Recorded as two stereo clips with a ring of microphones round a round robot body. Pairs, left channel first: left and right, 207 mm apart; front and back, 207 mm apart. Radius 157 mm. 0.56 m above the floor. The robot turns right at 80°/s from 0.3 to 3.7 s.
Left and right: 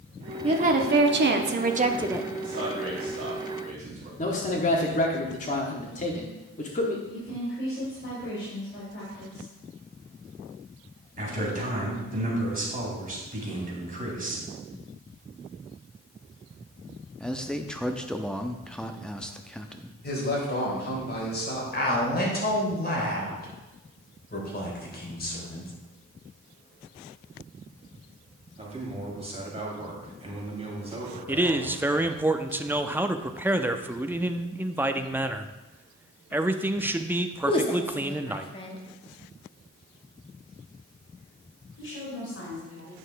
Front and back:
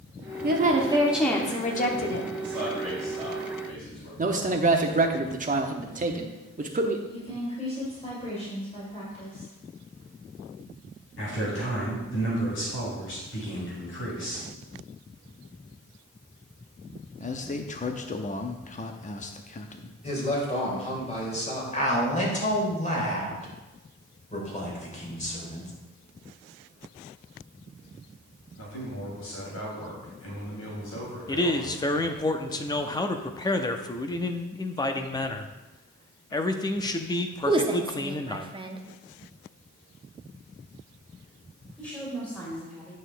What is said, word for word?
We have had a fair chance and rejected it. No stenographic record of the trial had been taken, which put me... You can increase its vibrations by practice. After a time, the number of his followers began to increase. As they trudged along, Tot asked the captain. His left arm hung by his side. A little lad, replied the king's servant. Nothing more was said about work, and when the meal was over... It is very important to know how to prepare their food in an inviting manner. Everything should be perfectly clean and nice. He showed no signs of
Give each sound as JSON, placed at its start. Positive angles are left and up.
{"t": 0.4, "sound": "a woman speaking", "azimuth_deg": -150, "distance_m": 1.0}
{"t": 2.4, "sound": "a man speaking", "azimuth_deg": -140, "distance_m": 4.0}
{"t": 4.2, "sound": "a man speaking", "azimuth_deg": 135, "distance_m": 1.0}
{"t": 7.1, "sound": "a woman speaking", "azimuth_deg": 60, "distance_m": 3.0}
{"t": 11.2, "sound": "a man speaking", "azimuth_deg": -40, "distance_m": 3.5}
{"t": 17.2, "sound": "a man speaking", "azimuth_deg": 5, "distance_m": 0.7}
{"t": 20.0, "sound": "a man speaking", "azimuth_deg": 55, "distance_m": 4.0}
{"t": 21.7, "sound": "a man speaking", "azimuth_deg": 50, "distance_m": 3.0}
{"t": 28.6, "sound": "a man speaking", "azimuth_deg": -30, "distance_m": 3.5}
{"t": 31.3, "sound": "a man speaking", "azimuth_deg": -25, "distance_m": 0.6}
{"t": 37.5, "sound": "a woman speaking", "azimuth_deg": 130, "distance_m": 1.0}
{"t": 41.8, "sound": "a woman speaking", "azimuth_deg": 85, "distance_m": 3.0}